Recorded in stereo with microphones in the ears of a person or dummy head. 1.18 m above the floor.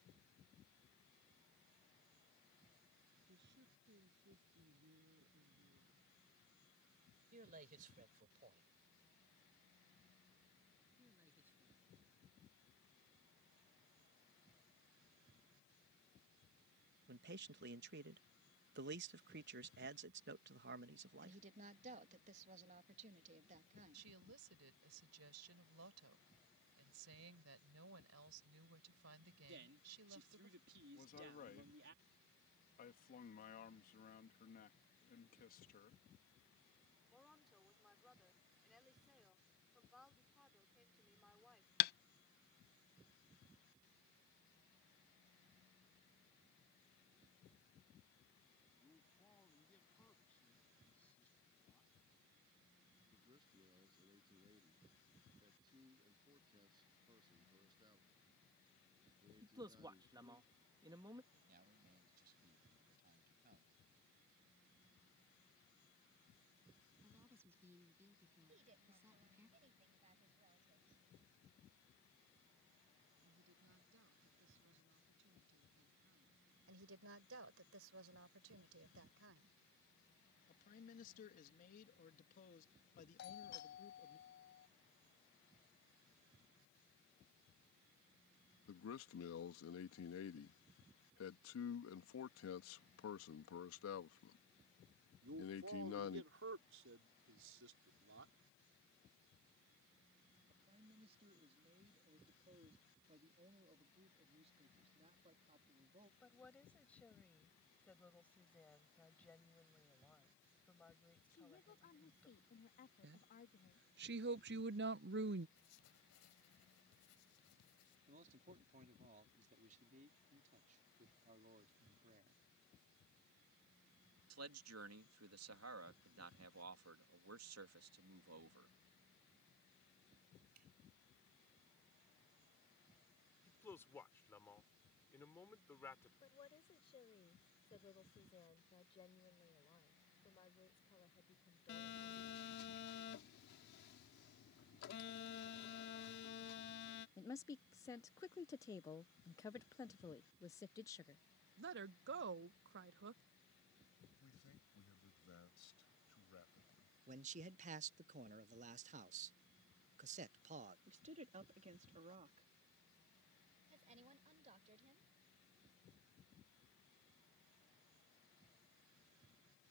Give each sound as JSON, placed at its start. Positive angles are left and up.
{"t": 3.3, "sound": "a woman speaking", "side_deg": -50}
{"t": 7.3, "sound": "a man speaking", "side_deg": -55}
{"t": 11.0, "sound": "a man speaking", "side_deg": -15}
{"t": 17.1, "sound": "a man speaking", "side_deg": -50}
{"t": 21.2, "sound": "a woman speaking", "side_deg": -45}
{"t": 23.9, "sound": "a woman speaking", "side_deg": -85}
{"t": 29.5, "sound": "a man speaking", "side_deg": -70}
{"t": 30.9, "sound": "a man speaking", "side_deg": 50}
{"t": 37.1, "sound": "a woman speaking", "side_deg": 0}
{"t": 41.8, "sound": "tapping", "side_deg": 50}
{"t": 48.8, "sound": "a man speaking", "side_deg": 5}
{"t": 53.1, "sound": "a man speaking", "side_deg": -30}
{"t": 59.4, "sound": "a man speaking", "side_deg": -15}
{"t": 61.3, "sound": "a man speaking", "side_deg": -55}
{"t": 67.0, "sound": "a woman speaking", "side_deg": -15}
{"t": 68.5, "sound": "a woman speaking", "side_deg": -30}
{"t": 73.2, "sound": "a woman speaking", "side_deg": -75}
{"t": 76.7, "sound": "a woman speaking", "side_deg": -70}
{"t": 80.5, "sound": "a man speaking", "side_deg": 45}
{"t": 83.2, "sound": "a doorbell", "side_deg": 60}
{"t": 88.7, "sound": "a man speaking", "side_deg": 75}
{"t": 95.2, "sound": "a man speaking", "side_deg": -60}
{"t": 100.5, "sound": "a man speaking", "side_deg": -35}
{"t": 106.2, "sound": "a woman speaking", "side_deg": 10}
{"t": 111.3, "sound": "a woman speaking", "side_deg": 50}
{"t": 113.0, "sound": "a woman speaking", "side_deg": -45}
{"t": 115.6, "sound": "writing", "side_deg": 85}
{"t": 118.1, "sound": "a man speaking", "side_deg": -50}
{"t": 124.3, "sound": "a man speaking", "side_deg": -75}
{"t": 130.6, "sound": "a finger snap", "side_deg": -55}
{"t": 133.4, "sound": "a man speaking", "side_deg": 15}
{"t": 136.2, "sound": "a woman speaking", "side_deg": 35}
{"t": 141.7, "sound": "a phone buzzing", "side_deg": 60}
{"t": 147.2, "sound": "a woman speaking", "side_deg": 20}
{"t": 151.6, "sound": "a woman speaking", "side_deg": -55}
{"t": 154.2, "sound": "a man speaking", "side_deg": 85}
{"t": 157.1, "sound": "a man speaking", "side_deg": -35}
{"t": 160.9, "sound": "a woman speaking", "side_deg": -35}
{"t": 163.7, "sound": "a woman speaking", "side_deg": -40}